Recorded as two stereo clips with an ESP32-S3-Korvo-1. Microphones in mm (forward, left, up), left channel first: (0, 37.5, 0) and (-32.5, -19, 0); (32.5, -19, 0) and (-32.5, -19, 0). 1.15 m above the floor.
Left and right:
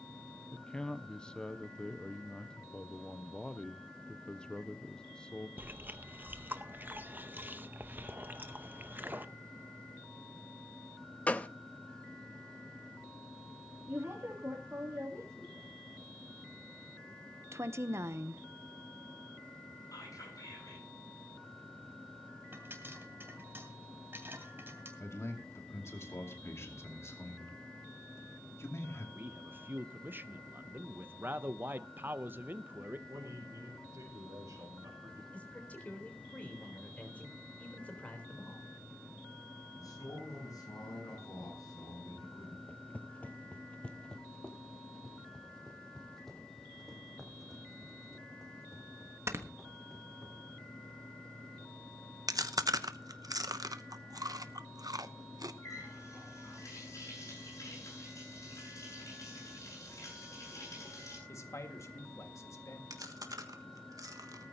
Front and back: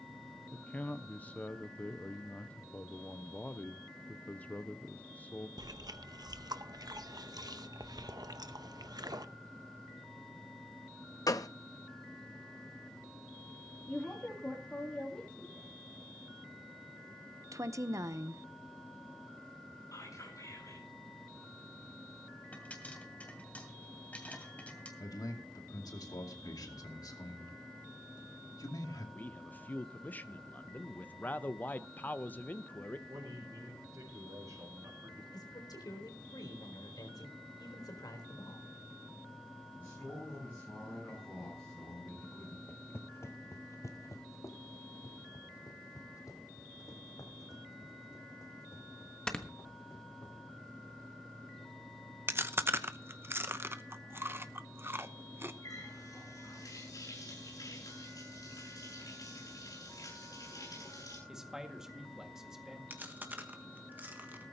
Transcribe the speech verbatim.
It cannot be said that they are united by the one body, because rather there's the soul. You have your portfolio with you. Twenty-nine. At length, the princess lost patience and exclaimed, "You may have..." We have a field commission in London with rather wide powers of inquiry. One evening in particular I shall not forget. Is particularly free, from what I fancy, even surprised them all. He stole on the sly a fox, so only he couldn't. His fighter's reflexes bent.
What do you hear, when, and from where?
0.5 s a man speaking: 5° left, 0.5 m
5.6 s chewing: straight behind, 0.7 m
11.3 s a gunshot: 5° right, 0.7 m
13.9 s a woman speaking: 65° right, 2.5 m
17.5 s a woman speaking: 155° right, 0.8 m
19.9 s whispering: 35° left, 9.5 m
22.5 s a pop: 70° right, 2.5 m
25.0 s a man speaking: 15° left, 2.5 m
29.1 s a man speaking: 65° right, 0.6 m
33.1 s a man speaking: 150° right, 4 m
35.3 s a man speaking: 10° right, 4 m
39.8 s a man speaking: 60° left, 9 m
42.7 s footsteps: 20° left, 1.4 m; by 50.3 s 35° right, 5 m
49.3 s snoring: 80° right, 1.3 m
52.3 s chewing: 130° right, 0.8 m
55.6 s a running tap: 25° left, 9 m
61.3 s a man speaking: 100° left, 1.9 m
62.9 s chewing: 120° right, 1.5 m